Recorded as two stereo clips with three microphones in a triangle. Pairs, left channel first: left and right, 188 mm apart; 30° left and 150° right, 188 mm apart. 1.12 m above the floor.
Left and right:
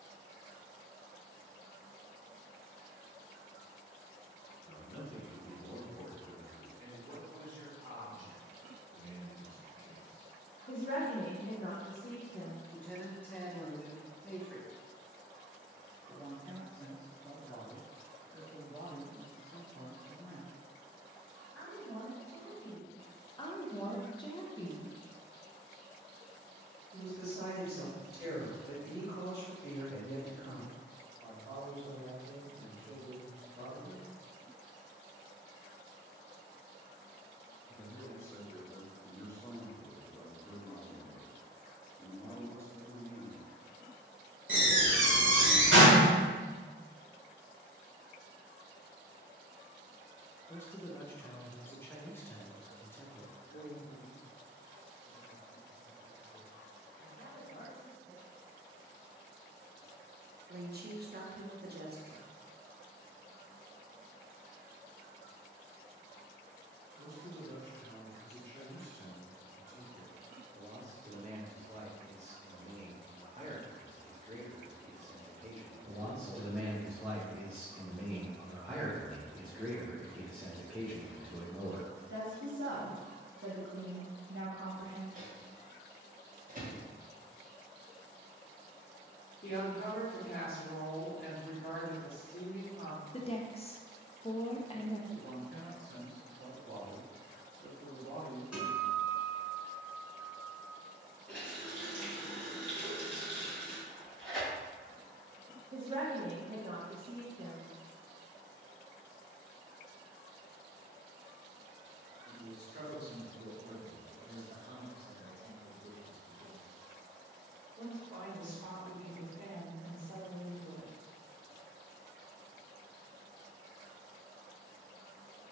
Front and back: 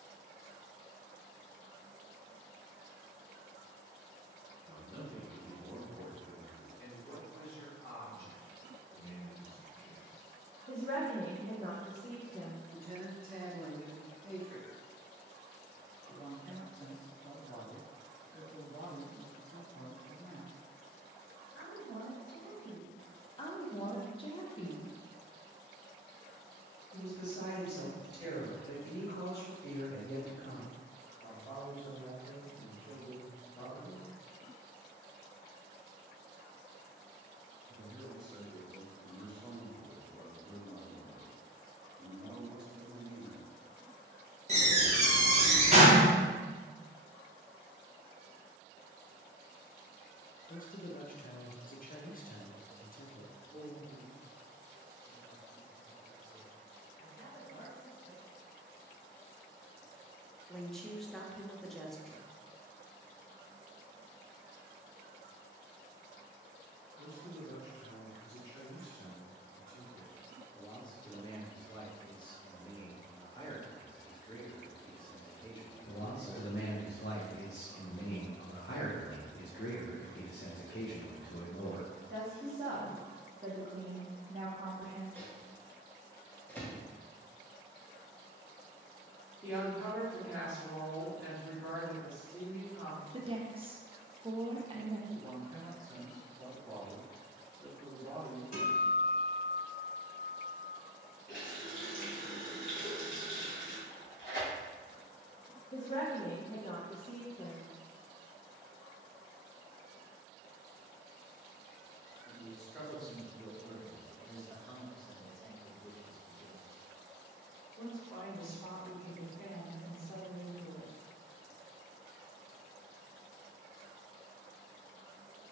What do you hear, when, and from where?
4.7 s a man speaking: 150° left, 1.2 m
6.8 s a man speaking: 40° right, 1.2 m
10.7 s a woman speaking: 70° left, 0.7 m
12.7 s a man speaking: 170° left, 1.3 m
16.1 s a man speaking: 35° left, 1.6 m
21.6 s a woman speaking: 15° left, 1.5 m
23.4 s a woman speaking: 55° left, 0.5 m
26.9 s a woman speaking: 60° left, 1.4 m
31.2 s a man speaking: 35° right, 1.4 m
37.7 s a man speaking: 160° left, 0.7 m
44.5 s a door slam: 90° right, 0.9 m
50.5 s a man speaking: 20° left, 0.6 m
53.5 s a man speaking: 80° left, 1.2 m
57.0 s a man speaking: 45° left, 1.4 m
60.5 s a woman speaking: 60° right, 0.6 m
67.0 s a man speaking: 85° left, 1.6 m
70.5 s a man speaking: 40° right, 0.9 m
75.9 s a man speaking: 5° right, 0.7 m
82.1 s a woman speaking: 95° right, 1.0 m
85.2 s a microwave: 50° right, 0.7 m
89.4 s a woman speaking: 120° left, 0.9 m
93.1 s a woman speaking: 150° left, 0.5 m
95.1 s a man speaking: 80° right, 1.4 m
98.5 s a guitar: 5° right, 1.7 m
101.3 s a running tap: 10° left, 1.8 m
103.9 s tearing paper: straight ahead, 1.0 m
105.7 s a woman speaking: 30° right, 0.6 m
112.3 s a man speaking: 60° right, 1.2 m
117.8 s a woman speaking: 35° right, 1.3 m